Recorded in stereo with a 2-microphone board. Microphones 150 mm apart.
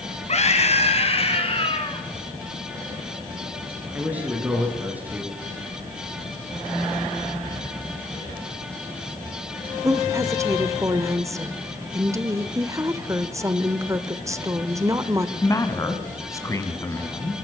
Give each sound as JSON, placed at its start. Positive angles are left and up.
{"t": 0.3, "sound": "a scream", "side_deg": 50, "distance_m": 3.0}
{"t": 3.9, "sound": "a man speaking", "side_deg": -10, "distance_m": 6.0}
{"t": 9.8, "sound": "a woman speaking", "side_deg": -20, "distance_m": 1.0}
{"t": 15.4, "sound": "a man speaking", "side_deg": 20, "distance_m": 3.0}